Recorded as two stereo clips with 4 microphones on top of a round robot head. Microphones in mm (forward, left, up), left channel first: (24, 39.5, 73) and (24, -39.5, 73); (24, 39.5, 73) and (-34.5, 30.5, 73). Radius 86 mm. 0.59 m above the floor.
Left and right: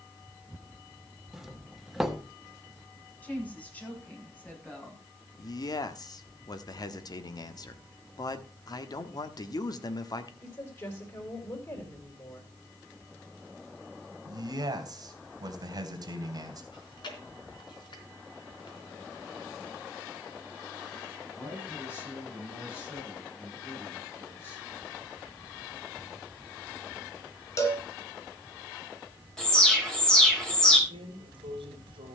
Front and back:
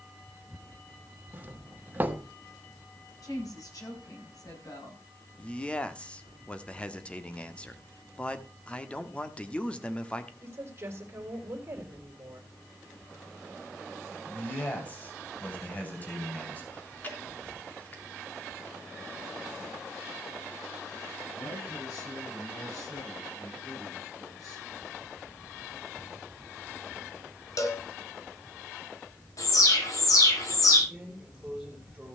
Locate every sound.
1.3 s a doorbell: 175° right, 1.3 m
3.2 s a woman speaking: 20° left, 5.5 m
5.4 s a man speaking: 75° left, 1.4 m
10.4 s a woman speaking: 140° left, 3 m
14.2 s a man speaking: 55° right, 2.5 m
16.7 s chewing: 65° left, 4 m
21.4 s a man speaking: 25° left, 7.5 m
27.6 s a cowbell: 40° left, 2.5 m
29.4 s an alarm: 10° left, 4.5 m
30.9 s a drawer: 85° right, 2.5 m